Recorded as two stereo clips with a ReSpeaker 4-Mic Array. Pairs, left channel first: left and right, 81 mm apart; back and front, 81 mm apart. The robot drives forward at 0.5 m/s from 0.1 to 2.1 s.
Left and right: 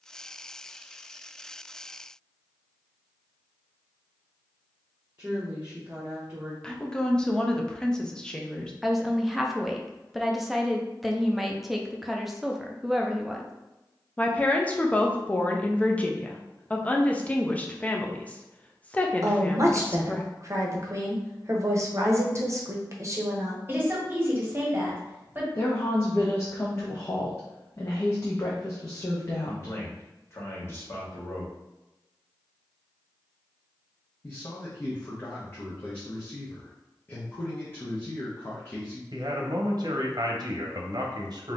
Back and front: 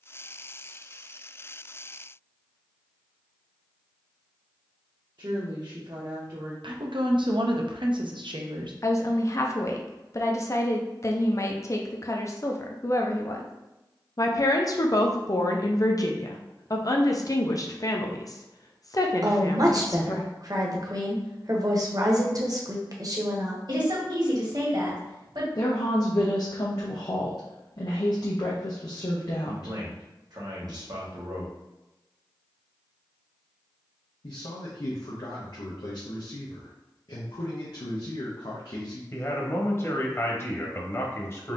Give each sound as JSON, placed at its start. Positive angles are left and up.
{"t": 5.2, "sound": "a woman speaking", "azimuth_deg": -20, "distance_m": 1.0}
{"t": 6.6, "sound": "a woman speaking", "azimuth_deg": 10, "distance_m": 0.6}
{"t": 8.8, "sound": "a woman speaking", "azimuth_deg": -175, "distance_m": 0.6}
{"t": 14.2, "sound": "a woman speaking", "azimuth_deg": 155, "distance_m": 0.6}
{"t": 19.2, "sound": "a woman speaking", "azimuth_deg": -40, "distance_m": 0.9}
{"t": 23.7, "sound": "a woman speaking", "azimuth_deg": -25, "distance_m": 1.4}
{"t": 25.6, "sound": "a woman speaking", "azimuth_deg": 145, "distance_m": 0.8}
{"t": 29.4, "sound": "a man speaking", "azimuth_deg": 35, "distance_m": 1.6}
{"t": 34.2, "sound": "a man speaking", "azimuth_deg": 150, "distance_m": 0.8}
{"t": 39.1, "sound": "a man speaking", "azimuth_deg": -125, "distance_m": 0.8}